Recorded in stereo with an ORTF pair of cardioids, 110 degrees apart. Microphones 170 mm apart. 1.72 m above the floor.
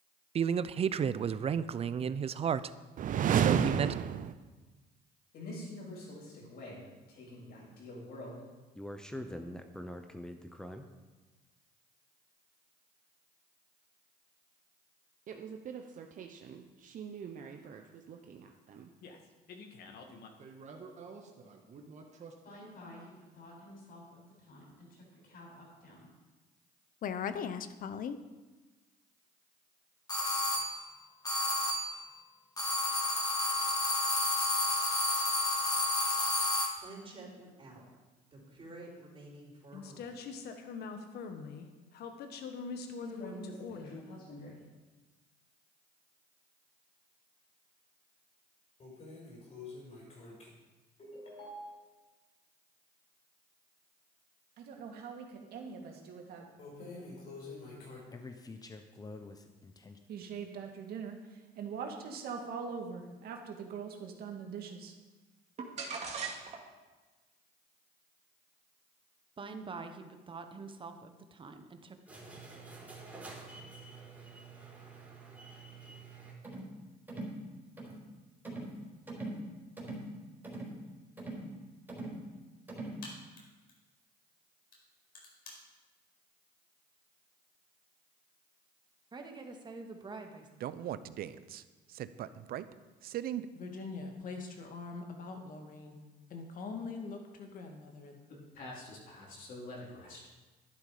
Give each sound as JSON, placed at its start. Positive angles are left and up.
{"t": 0.3, "sound": "a man speaking", "azimuth_deg": -35, "distance_m": 0.6}
{"t": 3.0, "sound": "a whoosh", "azimuth_deg": -50, "distance_m": 0.7}
{"t": 5.3, "sound": "a man speaking", "azimuth_deg": 70, "distance_m": 8.0}
{"t": 8.8, "sound": "a man speaking", "azimuth_deg": 5, "distance_m": 0.9}
{"t": 15.3, "sound": "a woman speaking", "azimuth_deg": -50, "distance_m": 1.0}
{"t": 19.0, "sound": "a man speaking", "azimuth_deg": 70, "distance_m": 2.0}
{"t": 20.4, "sound": "a man speaking", "azimuth_deg": -45, "distance_m": 1.5}
{"t": 22.4, "sound": "a woman speaking", "azimuth_deg": 60, "distance_m": 8.0}
{"t": 27.0, "sound": "a woman speaking", "azimuth_deg": 55, "distance_m": 0.9}
{"t": 30.1, "sound": "a doorbell", "azimuth_deg": 25, "distance_m": 2.5}
{"t": 36.8, "sound": "a woman speaking", "azimuth_deg": -35, "distance_m": 4.5}
{"t": 39.7, "sound": "a woman speaking", "azimuth_deg": 70, "distance_m": 1.5}
{"t": 43.0, "sound": "a woman speaking", "azimuth_deg": 55, "distance_m": 4.0}
{"t": 48.8, "sound": "keys jangling", "azimuth_deg": 40, "distance_m": 5.0}
{"t": 51.0, "sound": "a ringtone", "azimuth_deg": 40, "distance_m": 5.0}
{"t": 54.6, "sound": "a woman speaking", "azimuth_deg": -65, "distance_m": 3.0}
{"t": 56.6, "sound": "keys jangling", "azimuth_deg": 65, "distance_m": 4.5}
{"t": 58.1, "sound": "a man speaking", "azimuth_deg": 20, "distance_m": 0.9}
{"t": 60.1, "sound": "a woman speaking", "azimuth_deg": -65, "distance_m": 2.0}
{"t": 65.6, "sound": "crumpling", "azimuth_deg": -40, "distance_m": 2.0}
{"t": 69.4, "sound": "a woman speaking", "azimuth_deg": -30, "distance_m": 1.3}
{"t": 72.1, "sound": "a squeak", "azimuth_deg": -10, "distance_m": 4.0}
{"t": 76.4, "sound": "a rattle", "azimuth_deg": -10, "distance_m": 4.0}
{"t": 83.0, "sound": "a crack", "azimuth_deg": 60, "distance_m": 4.0}
{"t": 89.1, "sound": "a woman speaking", "azimuth_deg": -25, "distance_m": 1.8}
{"t": 90.6, "sound": "a man speaking", "azimuth_deg": -65, "distance_m": 0.7}
{"t": 93.5, "sound": "a woman speaking", "azimuth_deg": 55, "distance_m": 2.5}
{"t": 98.3, "sound": "a man speaking", "azimuth_deg": 55, "distance_m": 4.5}